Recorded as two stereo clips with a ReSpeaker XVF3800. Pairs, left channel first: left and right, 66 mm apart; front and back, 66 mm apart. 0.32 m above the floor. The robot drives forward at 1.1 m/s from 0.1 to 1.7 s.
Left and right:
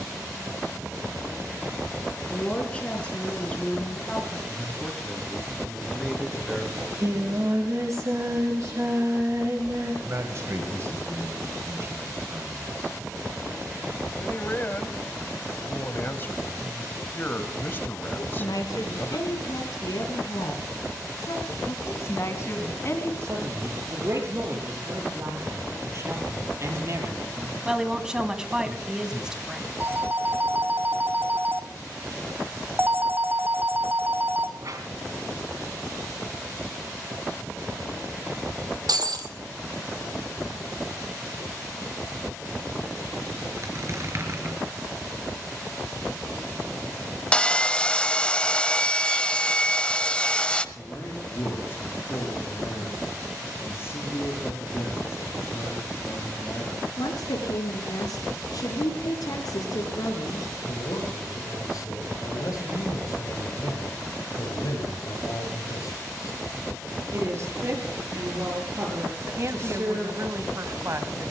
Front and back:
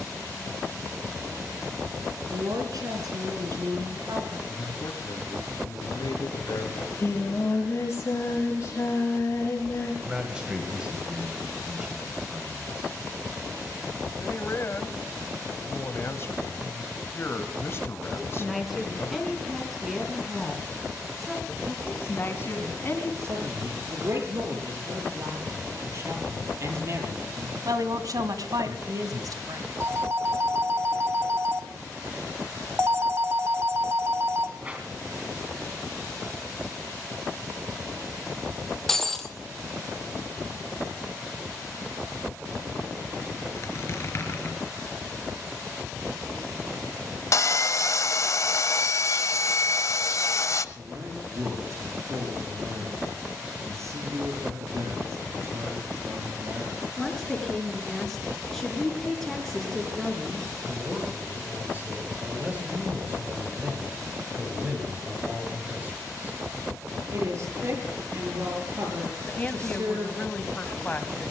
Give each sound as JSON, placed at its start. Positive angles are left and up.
{"t": 2.3, "sound": "a woman speaking", "azimuth_deg": 165, "distance_m": 4.0}
{"t": 4.5, "sound": "a man speaking", "azimuth_deg": 5, "distance_m": 4.5}
{"t": 6.8, "sound": "singing", "azimuth_deg": -45, "distance_m": 6.0}
{"t": 10.0, "sound": "a man speaking", "azimuth_deg": -110, "distance_m": 1.9}
{"t": 14.2, "sound": "a man speaking", "azimuth_deg": 40, "distance_m": 1.5}
{"t": 18.2, "sound": "a woman speaking", "azimuth_deg": 95, "distance_m": 3.0}
{"t": 21.9, "sound": "a woman speaking", "azimuth_deg": 50, "distance_m": 3.5}
{"t": 23.2, "sound": "a man speaking", "azimuth_deg": -135, "distance_m": 6.5}
{"t": 27.6, "sound": "a woman speaking", "azimuth_deg": -165, "distance_m": 1.9}
{"t": 29.8, "sound": "a phone ringing", "azimuth_deg": -140, "distance_m": 1.2}
{"t": 34.6, "sound": "a whoosh", "azimuth_deg": -110, "distance_m": 3.0}
{"t": 38.9, "sound": "breaking glass", "azimuth_deg": -85, "distance_m": 2.0}
{"t": 43.6, "sound": "a squeak", "azimuth_deg": -45, "distance_m": 4.0}
{"t": 47.3, "sound": "sawing", "azimuth_deg": 20, "distance_m": 0.8}
{"t": 50.8, "sound": "a man speaking", "azimuth_deg": 140, "distance_m": 6.5}
{"t": 57.0, "sound": "a woman speaking", "azimuth_deg": 85, "distance_m": 5.0}
{"t": 60.6, "sound": "a man speaking", "azimuth_deg": 115, "distance_m": 8.0}
{"t": 67.1, "sound": "a woman speaking", "azimuth_deg": -135, "distance_m": 7.0}
{"t": 69.3, "sound": "a woman speaking", "azimuth_deg": -60, "distance_m": 1.7}